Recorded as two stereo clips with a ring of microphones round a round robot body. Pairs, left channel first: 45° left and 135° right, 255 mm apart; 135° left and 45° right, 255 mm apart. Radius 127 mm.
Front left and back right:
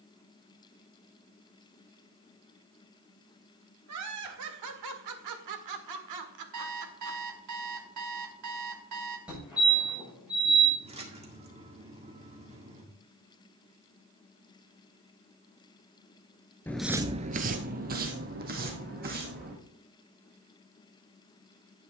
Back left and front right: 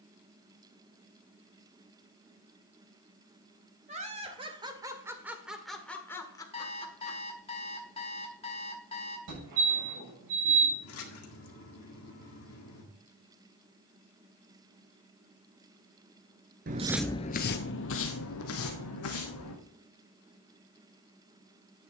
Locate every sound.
3.9 s laughter: 110° right, 2 m; by 7.2 s 160° right, 1.8 m
6.5 s an alarm clock: 155° right, 1.3 m
9.3 s a fire alarm: 50° right, 7 m
10.8 s a splash: 160° left, 2.0 m
16.7 s footsteps: 30° right, 0.8 m; by 19.5 s 170° left, 4 m